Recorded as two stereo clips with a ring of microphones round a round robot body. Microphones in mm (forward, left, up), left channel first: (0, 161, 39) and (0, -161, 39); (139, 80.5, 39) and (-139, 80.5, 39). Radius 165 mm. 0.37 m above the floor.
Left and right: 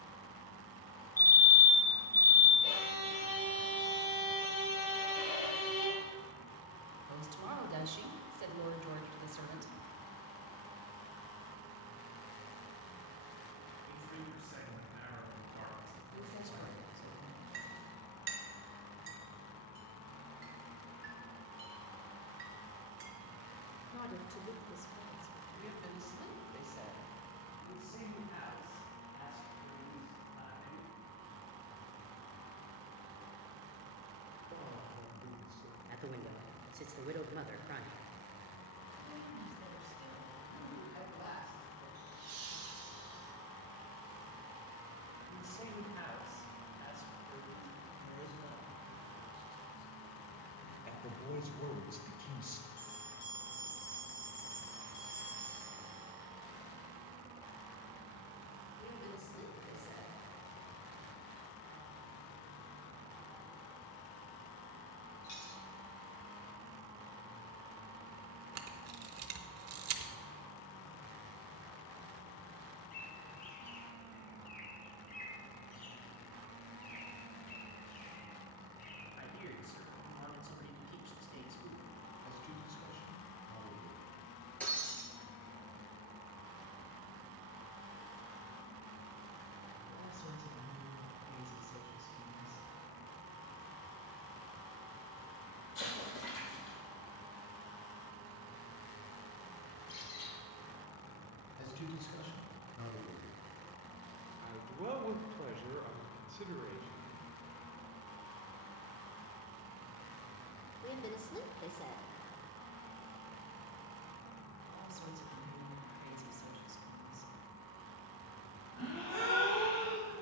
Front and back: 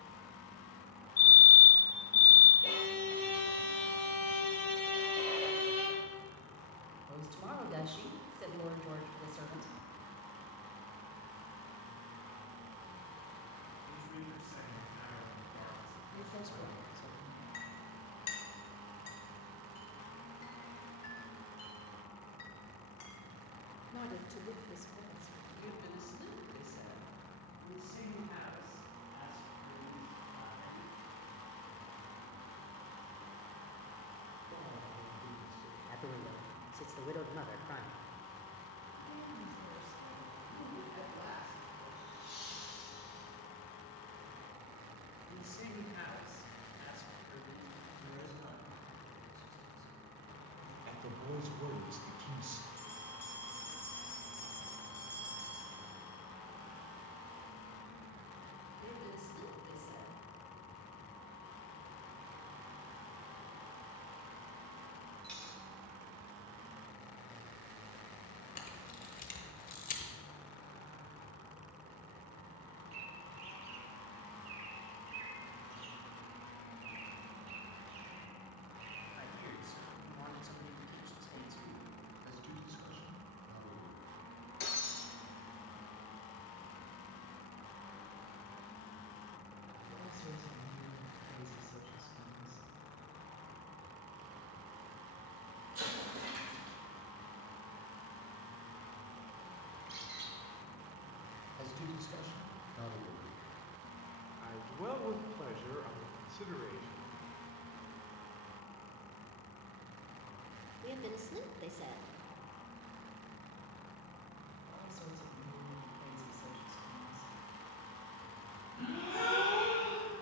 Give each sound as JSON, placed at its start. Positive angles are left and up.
{"t": 1.2, "sound": "a fire alarm", "azimuth_deg": 15, "distance_m": 1.9}
{"t": 2.6, "sound": "a violin", "azimuth_deg": 85, "distance_m": 4.0}
{"t": 7.1, "sound": "a woman speaking", "azimuth_deg": -95, "distance_m": 1.4}
{"t": 13.9, "sound": "a man speaking", "azimuth_deg": -40, "distance_m": 2.0}
{"t": 16.1, "sound": "a woman speaking", "azimuth_deg": 50, "distance_m": 2.0}
{"t": 17.5, "sound": "a clink", "azimuth_deg": -40, "distance_m": 2.0}
{"t": 23.9, "sound": "a woman speaking", "azimuth_deg": 40, "distance_m": 1.3}
{"t": 25.6, "sound": "a woman speaking", "azimuth_deg": 0, "distance_m": 2.5}
{"t": 27.6, "sound": "a man speaking", "azimuth_deg": 25, "distance_m": 3.0}
{"t": 34.5, "sound": "a man speaking", "azimuth_deg": -135, "distance_m": 1.3}
{"t": 35.9, "sound": "a man speaking", "azimuth_deg": -70, "distance_m": 0.9}
{"t": 39.0, "sound": "a woman speaking", "azimuth_deg": -20, "distance_m": 2.5}
{"t": 40.5, "sound": "a man speaking", "azimuth_deg": 100, "distance_m": 5.5}
{"t": 42.0, "sound": "laughter", "azimuth_deg": -50, "distance_m": 2.5}
{"t": 45.3, "sound": "a man speaking", "azimuth_deg": 15, "distance_m": 2.0}
{"t": 48.0, "sound": "a man speaking", "azimuth_deg": 105, "distance_m": 4.0}
{"t": 50.9, "sound": "a man speaking", "azimuth_deg": 150, "distance_m": 1.2}
{"t": 52.8, "sound": "a bell", "azimuth_deg": 80, "distance_m": 5.0}
{"t": 58.8, "sound": "a woman speaking", "azimuth_deg": 10, "distance_m": 5.0}
{"t": 65.2, "sound": "a dropped coin", "azimuth_deg": 85, "distance_m": 5.5}
{"t": 68.5, "sound": "a camera shutter", "azimuth_deg": -55, "distance_m": 1.0}
{"t": 72.9, "sound": "a bird", "azimuth_deg": 155, "distance_m": 1.7}
{"t": 79.2, "sound": "a man speaking", "azimuth_deg": 75, "distance_m": 3.0}
{"t": 82.2, "sound": "a man speaking", "azimuth_deg": 150, "distance_m": 2.0}
{"t": 84.6, "sound": "breaking glass", "azimuth_deg": 5, "distance_m": 2.5}
{"t": 89.9, "sound": "a woman speaking", "azimuth_deg": 30, "distance_m": 4.0}
{"t": 95.8, "sound": "an explosion", "azimuth_deg": 120, "distance_m": 5.0}
{"t": 99.7, "sound": "a bird", "azimuth_deg": 130, "distance_m": 2.5}
{"t": 101.6, "sound": "a man speaking", "azimuth_deg": 75, "distance_m": 2.5}
{"t": 104.4, "sound": "a man speaking", "azimuth_deg": -90, "distance_m": 1.1}
{"t": 110.8, "sound": "a woman speaking", "azimuth_deg": 150, "distance_m": 1.2}
{"t": 114.7, "sound": "a woman speaking", "azimuth_deg": -65, "distance_m": 1.7}
{"t": 118.8, "sound": "a gasp", "azimuth_deg": 60, "distance_m": 5.5}